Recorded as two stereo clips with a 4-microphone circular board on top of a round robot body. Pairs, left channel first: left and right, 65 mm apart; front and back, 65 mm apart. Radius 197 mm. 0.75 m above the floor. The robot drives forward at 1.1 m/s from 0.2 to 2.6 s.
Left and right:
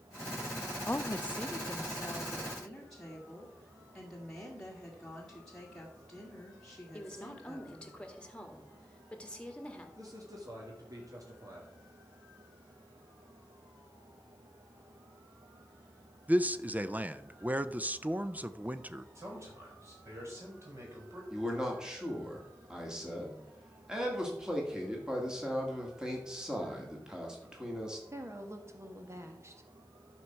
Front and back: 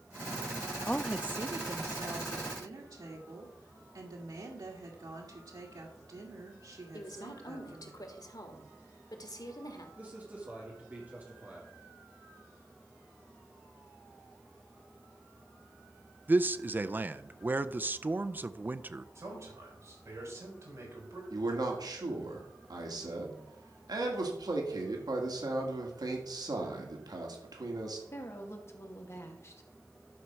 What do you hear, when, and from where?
0.9 s a woman speaking: 50° left, 0.7 m; by 7.9 s 170° left, 1.8 m
6.9 s a woman speaking: 15° left, 2 m
10.0 s a man speaking: 115° right, 2.5 m
16.3 s a man speaking: 140° right, 0.7 m
19.1 s a man speaking: 135° right, 4.5 m
21.3 s a man speaking: 170° right, 2 m
28.1 s a woman speaking: 45° right, 1.8 m